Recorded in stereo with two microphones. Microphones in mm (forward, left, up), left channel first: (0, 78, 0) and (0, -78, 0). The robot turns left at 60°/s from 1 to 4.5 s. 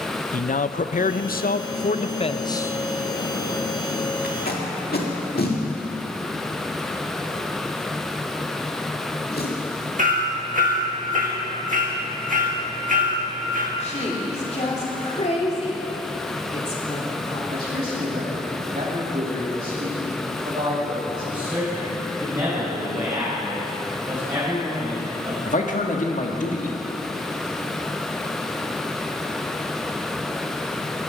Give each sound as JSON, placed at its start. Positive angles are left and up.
{"t": 0.3, "sound": "a man speaking", "azimuth_deg": 120, "distance_m": 0.5}
{"t": 4.2, "sound": "tape being pulled", "side_deg": 75, "distance_m": 2.0}
{"t": 10.0, "sound": "hammering", "side_deg": -60, "distance_m": 1.6}
{"t": 13.8, "sound": "a woman speaking", "side_deg": 45, "distance_m": 3.0}
{"t": 17.5, "sound": "a man speaking", "side_deg": -65, "distance_m": 3.0}
{"t": 21.2, "sound": "a man speaking", "side_deg": -25, "distance_m": 5.5}
{"t": 25.5, "sound": "a man speaking", "side_deg": 55, "distance_m": 1.6}